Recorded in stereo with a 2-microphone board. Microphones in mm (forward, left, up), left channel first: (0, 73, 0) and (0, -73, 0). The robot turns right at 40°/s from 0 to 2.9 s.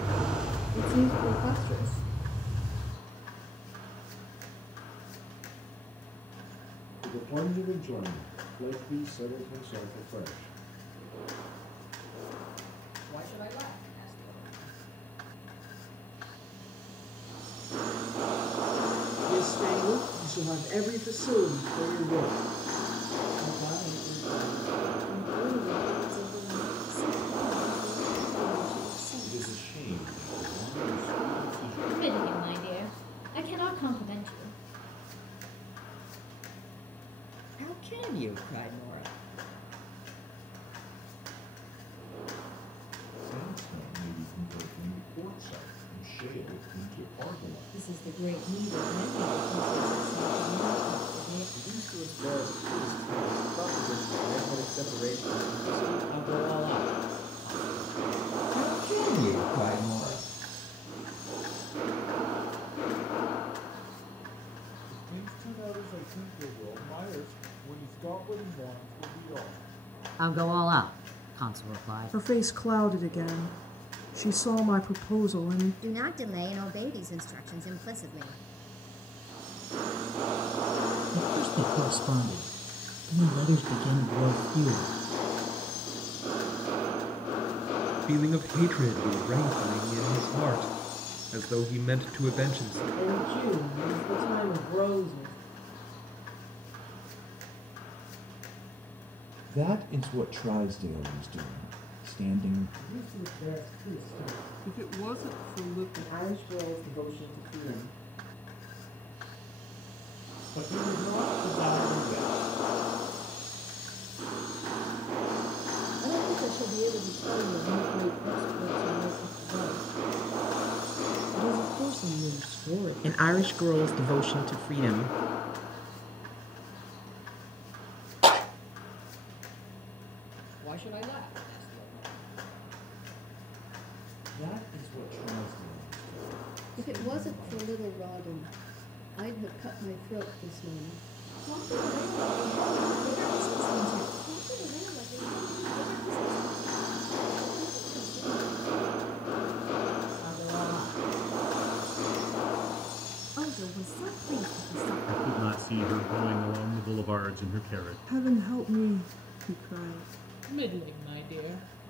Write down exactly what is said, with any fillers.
It seems preposterous. With a plunge of enjoyment, Fledgeby settled himself afresh. Why should I laugh? Miss Spangle, you shall have every facility for your work. It is a shame. Permit me, my dear. I cannot compliment you. How can you? Cried Nora. Sandstone may be converted from the quartzite and shale into argillite. This is the great need of many of the these goods bear as pleased to the proposition of magnetic separation and go all out. How can you? Cried Nora. If things turn out as I think they will, Myers, when he's got what he wants, will be all. I'll go all out, Consul replied. Her face clouded again. She saw my proposal and... Do not delay and obey these instructions implicitly. At first they corresponded. Then the letters began to grow few. A feeling of hatred was rankling in his heart, as though he meant to avenge himself. In June is the time of roses. That is what Trisdale was doing. Standing. If it wasn't for Luke, an Irish girl's devotion to freedom. But he was not desiring that. I don't think I shall be able to tell you of any great exploits in life. It is, of course, a new story. An Irish girl's devotion to freedom. Why should I laugh? That is what Trisdale. If it wasn't for little Rawdon, I'd have cut my throat this morning. I could not see her going along the boulevards in her carriage. Heaven help me, he cried. Middling, my dear.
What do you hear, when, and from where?
0.7 s a woman speaking: 5° right, 2.5 m; by 2.0 s 50° left, 2.5 m
7.0 s a man speaking: 50° left (ahead or behind), 8.5 m
13.1 s a man speaking: 55° left (ahead or behind), 7 m
19.3 s a woman speaking: 5° left (ahead or behind), 6.5 m
23.4 s a man speaking: 70° left (ahead or behind), 4 m
25.1 s a woman speaking: 40° right (ahead or behind), 2.5 m
29.2 s a man speaking: 60° left (ahead or behind), 3.5 m
31.9 s a woman speaking: 65° left (ahead or behind), 3.5 m
37.6 s a woman speaking: 50° left (ahead or behind), 1.9 m
43.2 s a man speaking: 65° left (ahead or behind), 8 m
47.7 s a woman speaking: 60° left (ahead or behind), 4.5 m
51.5 s a man speaking: 15° left (ahead or behind), 6 m
56.1 s a man speaking: 65° left (ahead or behind), 4 m
58.5 s a woman speaking: 40° left (ahead or behind), 5.5 m
64.9 s a man speaking: 25° left (ahead or behind), 4.5 m
70.2 s a man speaking: 25° right (ahead or behind), 1.1 m
72.1 s a woman speaking: 20° left (ahead or behind), 1.4 m
75.8 s a woman speaking: 20° right (ahead or behind), 1.6 m
81.1 s a man speaking: 35° right (ahead or behind), 2 m
88.1 s a man speaking: 10° right (ahead or behind), 1.9 m
93.0 s a woman speaking: 60° left (ahead or behind), 5.5 m
99.5 s a man speaking: 45° right (ahead or behind), 2.5 m
102.8 s a man speaking: 35° left (ahead or behind), 8.5 m
104.7 s a woman speaking: 15° left (ahead or behind), 1.1 m
106.0 s a woman speaking: 45° left (ahead or behind), 4.5 m
110.5 s a man speaking: 80° left, 10 m
116.0 s a woman speaking: 30° right (ahead or behind), 2.5 m
121.4 s a woman speaking: 40° right (ahead or behind), 1.5 m
123.0 s a woman speaking: 5° left (ahead or behind), 1.5 m
128.2 s a clap: 40° right (ahead or behind), 3.5 m
130.6 s a man speaking: 65° left (ahead or behind), 3.5 m
134.3 s a man speaking: 65° left (ahead or behind), 4.5 m
136.8 s a woman speaking: centre (ahead or behind), 2.5 m
141.5 s a woman speaking: 70° left (ahead or behind), 9 m
144.3 s a woman speaking: 55° left (ahead or behind), 4 m
150.2 s a man speaking: 65° left (ahead or behind), 5 m
153.4 s a woman speaking: 20° left (ahead or behind), 1.1 m
155.1 s a man speaking: 15° right (ahead or behind), 1.4 m
158.1 s a woman speaking: 25° right (ahead or behind), 1.3 m
160.5 s a woman speaking: 40° right (ahead or behind), 2 m